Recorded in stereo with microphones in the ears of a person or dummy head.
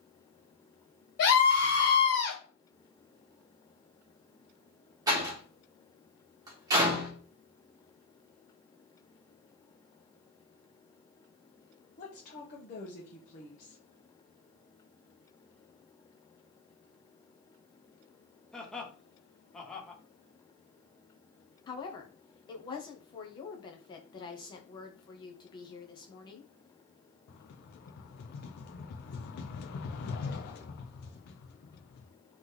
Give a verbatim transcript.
Let's talk of those, if you please. However, it wasn't for your benefit that I sent word for you to be here this morning.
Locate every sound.
1.2 s a scream: 55° left (ahead or behind), 1.7 m
5.1 s a door slam: 25° right (ahead or behind), 1.4 m
12.0 s a woman speaking: 55° left (ahead or behind), 1.1 m
18.5 s laughter: 10° left (ahead or behind), 1.2 m
21.7 s a woman speaking: 20° left (ahead or behind), 0.8 m
27.3 s a rattle: 55° left (ahead or behind), 0.6 m